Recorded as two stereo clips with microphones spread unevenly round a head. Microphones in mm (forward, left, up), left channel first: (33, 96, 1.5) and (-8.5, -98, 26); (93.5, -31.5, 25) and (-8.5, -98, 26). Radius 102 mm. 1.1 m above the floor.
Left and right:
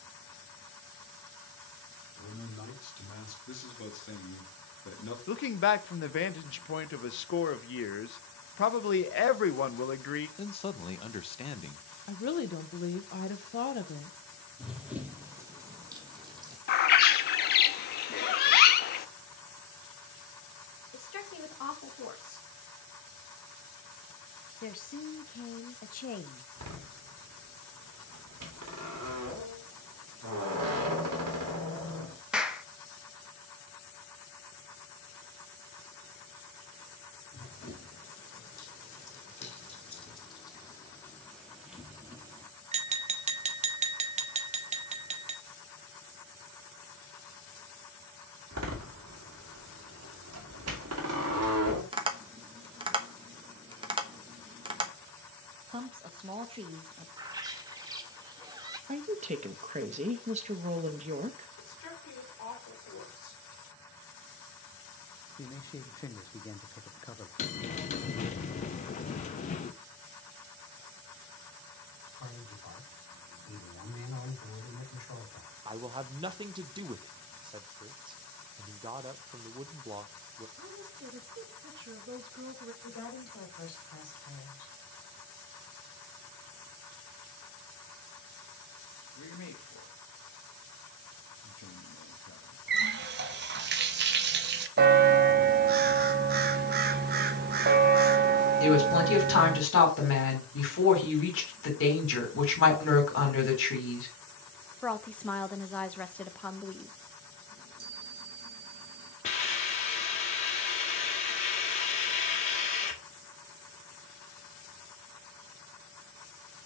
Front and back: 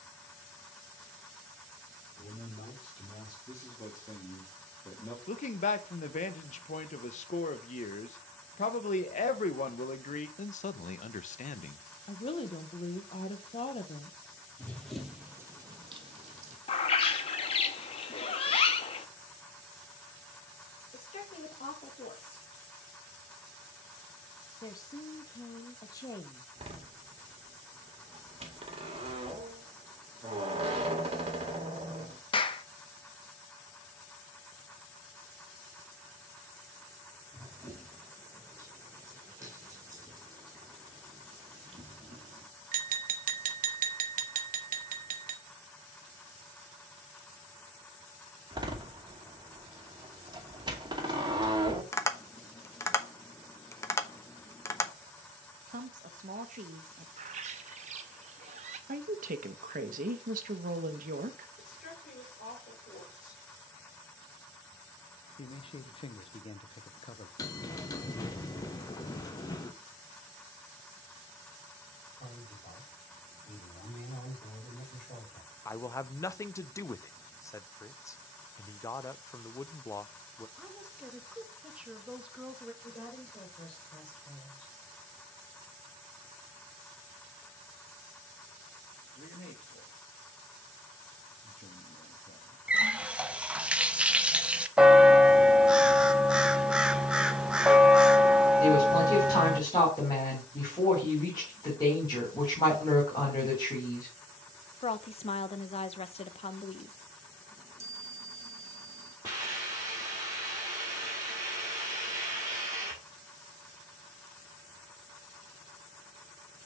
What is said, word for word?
Unannounced mask. This is what's saying that no. Looking back from the vantage point of a score of years, probably everyone will agree. Then suddenly understanding. I really don't believe I'd have thought of it. It struck me with awful force. There soon came a change. Clumps of small trees. And are you taken crazy, Mister Roland York? It struck me with awful force. The emaciated fingers began to pick at the cover. Carly depart. Leave one man on board in the control tower. I will have nothing to do with it, said Fritz, and he got up from the wooden block where I must get a good picture of those girls without until first class page. Remake for joining my club. There was plenty of time to stop the man before he reached the danger which might lurk under the trees. Feralti smiled and his eyes rested upon Louise.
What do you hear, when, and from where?
2.2 s a man speaking: 90° left, 3 m; by 3.4 s 100° left, 2 m
3.5 s a man speaking: 105° left, 1.9 m
5.3 s a man speaking: 60° left, 0.7 m
10.4 s a man speaking: 20° left, 0.6 m
12.1 s a woman speaking: 70° left, 0.9 m
14.6 s running footsteps: 30° right, 1.2 m; by 16.6 s 165° right, 1.8 m
16.7 s a bird: 50° left, 0.6 m
20.9 s a woman speaking: 85° left, 1.7 m
24.6 s a woman speaking: 85° left, 0.8 m
26.6 s a door slam: 110° right, 2.0 m
32.3 s a clap: 15° right, 0.8 m
37.3 s running footsteps: 125° left, 3 m; by 42.5 s 150° right, 1.4 m
42.7 s tapping: 160° right, 0.7 m
48.5 s a door slam: 95° right, 2.5 m
51.9 s tapping: 35° right, 1.0 m
55.7 s a woman speaking: 170° right, 1.0 m
57.2 s a bird: 165° right, 0.6 m
58.9 s a woman speaking: 160° right, 0.9 m
61.6 s a woman speaking: 75° left, 3.5 m
65.4 s a man speaking: 15° left, 0.8 m
67.4 s a bell: 80° left, 0.7 m
72.2 s a man speaking: 85° left, 3.5 m
75.7 s a man speaking: 30° right, 0.5 m
80.6 s a woman speaking: 65° right, 2.5 m
82.8 s a woman speaking: 90° left, 3 m
89.1 s a man speaking: 85° left, 1.5 m
92.7 s a running tap: 65° right, 0.7 m
94.8 s a bell: 65° right, 0.6 m
98.6 s a woman speaking: 105° left, 3 m
104.8 s a woman speaking: 5° right, 0.7 m
107.5 s a chime: 80° right, 3 m
109.2 s a hiss: 135° left, 1.8 m